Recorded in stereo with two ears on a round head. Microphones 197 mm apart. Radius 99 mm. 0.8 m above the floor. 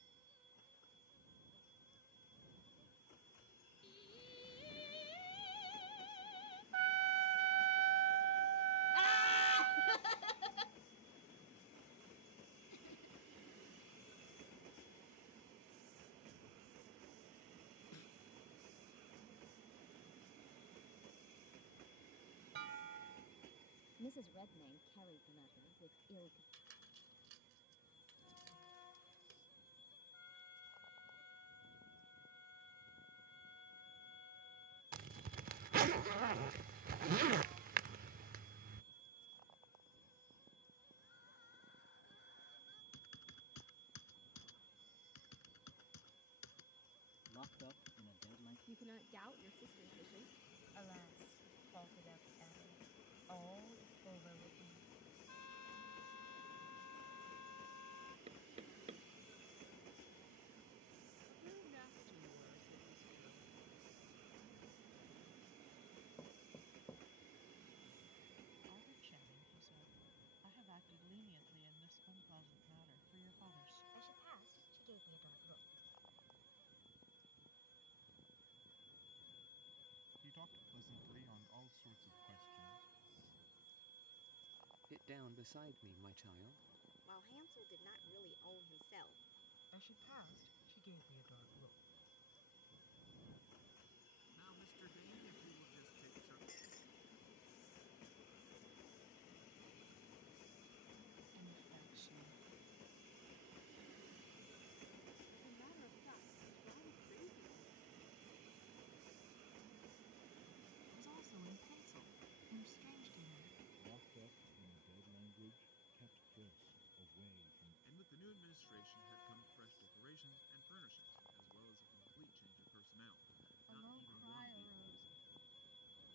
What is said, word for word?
Missus Redmayne carried the matter with ill locked up in a dead-like... You cannot doubt your sister's wishes. Alas, faltered out the abbot, all is over with me. A very nasty you are, said Miss Carroll. Albert Channing, he said, I have acted leniently in this unpleasant matter for your father's. As she passed, she gave me a dark look. He talked pleasantly on all sorts of questions. Sit down beside me, my child. While Hansel did not really own himself. As she passed, she gave me a dark look. Now, Mister Dane, if you will just take charge. An affection. As a matter of fact, he's rather crazy for a teacher. It was also in pencil, and strange to him. Locked up in a dead language, kept close, away from... And with the new administration had come fresh decorations and furnishings, as well as a complete change of personnel. A Not low even cry one arose.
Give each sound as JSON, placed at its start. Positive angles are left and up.
{"t": 3.8, "sound": "singing", "side_deg": 20}
{"t": 6.7, "sound": "a trumpet", "side_deg": -55}
{"t": 8.9, "sound": "laughter", "side_deg": 25}
{"t": 12.7, "sound": "laughter", "side_deg": 80}
{"t": 17.9, "sound": "a snare drum", "side_deg": 70}
{"t": 22.6, "sound": "a clunk", "side_deg": -50}
{"t": 24.0, "sound": "a woman speaking", "side_deg": 20}
{"t": 26.5, "sound": "a squeak", "side_deg": -55}
{"t": 30.1, "sound": "a trumpet", "side_deg": 65}
{"t": 34.9, "sound": "a zipper", "side_deg": -35}
{"t": 41.0, "sound": "crying", "side_deg": 50}
{"t": 42.9, "sound": "typing on a keyboard", "side_deg": 80}
{"t": 47.3, "sound": "a man speaking", "side_deg": 25}
{"t": 48.7, "sound": "a woman speaking", "side_deg": 0}
{"t": 50.8, "sound": "a woman speaking", "side_deg": 10}
{"t": 55.3, "sound": "a trumpet", "side_deg": 85}
{"t": 58.3, "sound": "knocking", "side_deg": -25}
{"t": 61.3, "sound": "a woman speaking", "side_deg": -60}
{"t": 66.2, "sound": "knocking", "side_deg": 10}
{"t": 68.7, "sound": "a woman speaking", "side_deg": -30}
{"t": 73.9, "sound": "a woman speaking", "side_deg": -80}
{"t": 80.2, "sound": "a man speaking", "side_deg": -40}
{"t": 84.9, "sound": "a man speaking", "side_deg": -40}
{"t": 87.0, "sound": "a woman speaking", "side_deg": 35}
{"t": 89.7, "sound": "a woman speaking", "side_deg": 70}
{"t": 94.4, "sound": "a man speaking", "side_deg": 70}
{"t": 96.5, "sound": "breaking glass", "side_deg": 35}
{"t": 101.3, "sound": "a woman speaking", "side_deg": -85}
{"t": 105.3, "sound": "a woman speaking", "side_deg": 40}
{"t": 110.9, "sound": "a woman speaking", "side_deg": -75}
{"t": 113.8, "sound": "a man speaking", "side_deg": -25}
{"t": 117.8, "sound": "a man speaking", "side_deg": 60}
{"t": 123.7, "sound": "a woman speaking", "side_deg": -55}